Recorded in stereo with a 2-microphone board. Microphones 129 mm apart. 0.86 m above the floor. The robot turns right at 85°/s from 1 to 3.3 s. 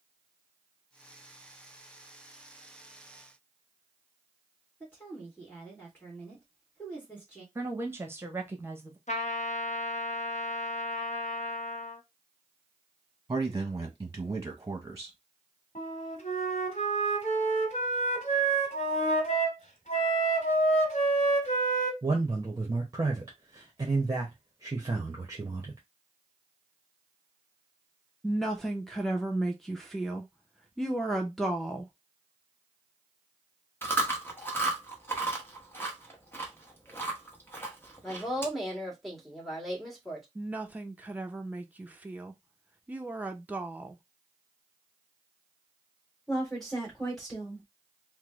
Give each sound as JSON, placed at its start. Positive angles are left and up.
{"t": 4.8, "sound": "a woman speaking", "side_deg": 15, "distance_m": 1.5}
{"t": 7.5, "sound": "a woman speaking", "side_deg": -20, "distance_m": 0.9}
{"t": 9.1, "sound": "a trumpet", "side_deg": 70, "distance_m": 0.6}
{"t": 13.3, "sound": "a man speaking", "side_deg": -30, "distance_m": 0.9}
{"t": 15.8, "sound": "a flute", "side_deg": 70, "distance_m": 1.3}
{"t": 22.0, "sound": "a man speaking", "side_deg": -30, "distance_m": 0.8}
{"t": 28.2, "sound": "a woman speaking", "side_deg": 0, "distance_m": 0.5}
{"t": 33.8, "sound": "chewing", "side_deg": 15, "distance_m": 1.0}
{"t": 38.0, "sound": "a woman speaking", "side_deg": 0, "distance_m": 1.6}
{"t": 40.4, "sound": "a woman speaking", "side_deg": -15, "distance_m": 0.5}
{"t": 46.3, "sound": "a woman speaking", "side_deg": 0, "distance_m": 1.9}